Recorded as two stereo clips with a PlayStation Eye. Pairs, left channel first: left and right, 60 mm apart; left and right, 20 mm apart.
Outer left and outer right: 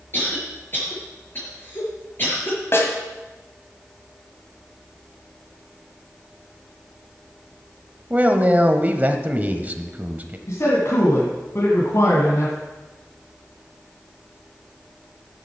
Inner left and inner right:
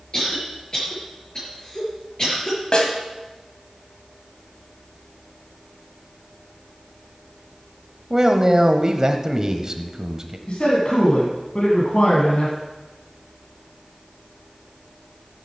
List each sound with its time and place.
0.1 s a cough: 35° left (ahead or behind), 4.5 m
2.7 s a snare drum: 45° left (ahead or behind), 1.9 m
8.1 s a man speaking: 25° right (ahead or behind), 1.0 m
10.5 s a man speaking: 55° left (ahead or behind), 2.0 m